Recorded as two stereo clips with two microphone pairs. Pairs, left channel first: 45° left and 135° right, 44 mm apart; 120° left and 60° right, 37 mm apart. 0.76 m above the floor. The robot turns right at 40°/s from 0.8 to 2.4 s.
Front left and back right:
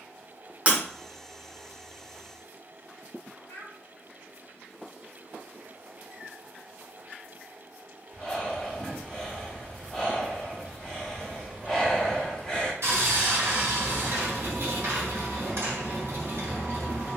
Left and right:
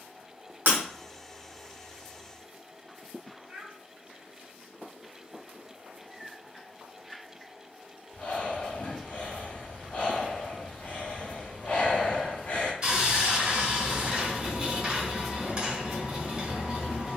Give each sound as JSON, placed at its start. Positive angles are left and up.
{"t": 0.7, "sound": "breaking glass", "azimuth_deg": -75, "distance_m": 0.8}
{"t": 3.5, "sound": "a child speaking", "azimuth_deg": 10, "distance_m": 0.9}
{"t": 8.1, "sound": "breathing", "azimuth_deg": 115, "distance_m": 1.3}
{"t": 12.8, "sound": "sawing", "azimuth_deg": -115, "distance_m": 1.5}